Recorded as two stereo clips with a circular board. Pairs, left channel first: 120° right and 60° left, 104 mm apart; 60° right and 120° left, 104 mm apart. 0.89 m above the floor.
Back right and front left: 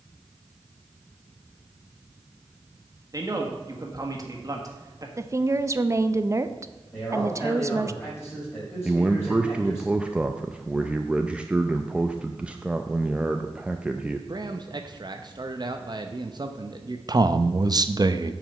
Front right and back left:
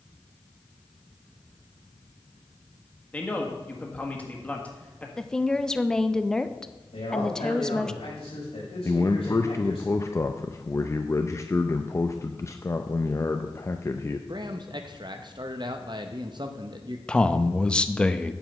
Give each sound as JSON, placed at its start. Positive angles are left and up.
{"t": 3.1, "sound": "a man speaking", "azimuth_deg": 15, "distance_m": 1.7}
{"t": 5.2, "sound": "a woman speaking", "azimuth_deg": 20, "distance_m": 0.5}
{"t": 6.9, "sound": "a man speaking", "azimuth_deg": -55, "distance_m": 4.5}
{"t": 8.8, "sound": "a man speaking", "azimuth_deg": -15, "distance_m": 0.5}
{"t": 14.3, "sound": "a man speaking", "azimuth_deg": 95, "distance_m": 0.7}
{"t": 17.1, "sound": "a man speaking", "azimuth_deg": 20, "distance_m": 0.6}